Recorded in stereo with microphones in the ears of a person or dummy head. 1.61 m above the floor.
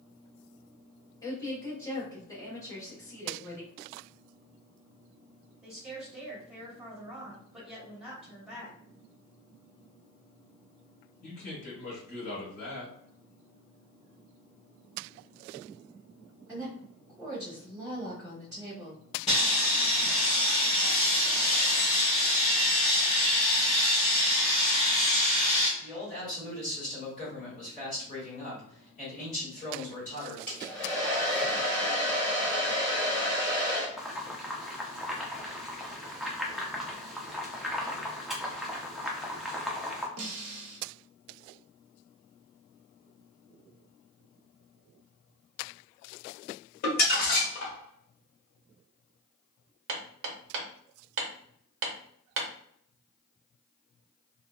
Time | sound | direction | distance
1.2 | a woman speaking | 20° left (ahead or behind) | 1.3 m
5.6 | a woman speaking | 5° right (ahead or behind) | 1.5 m
11.2 | a man speaking | 60° left (ahead or behind) | 1.5 m
16.5 | a woman speaking | 10° right (ahead or behind) | 1.4 m
19.3 | sawing | 40° left (ahead or behind) | 1.0 m
25.8 | a man speaking | 50° left (ahead or behind) | 1.9 m
30.5 | a hair dryer | 10° left (ahead or behind) | 1.6 m
34.0 | boiling | centre (ahead or behind) | 0.5 m
40.2 | a snare drum | 80° right | 0.7 m
46.8 | crumpling | 55° left (ahead or behind) | 1.0 m
49.9 | hammering | 60° right (ahead or behind) | 0.8 m